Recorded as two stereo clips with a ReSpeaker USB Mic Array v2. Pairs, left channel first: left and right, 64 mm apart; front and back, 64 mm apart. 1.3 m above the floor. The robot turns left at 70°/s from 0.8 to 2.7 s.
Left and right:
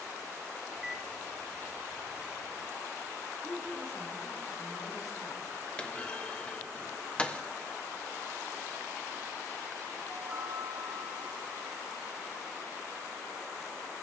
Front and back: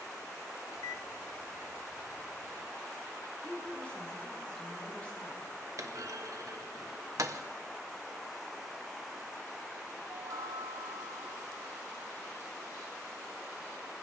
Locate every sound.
0.7 s a microwave: 5° right, 0.9 m; by 1.1 s 25° right, 0.9 m
3.4 s a woman speaking: 75° left, 7 m
5.8 s a clunk: 160° left, 1.0 m
10.1 s a chime: 155° right, 0.8 m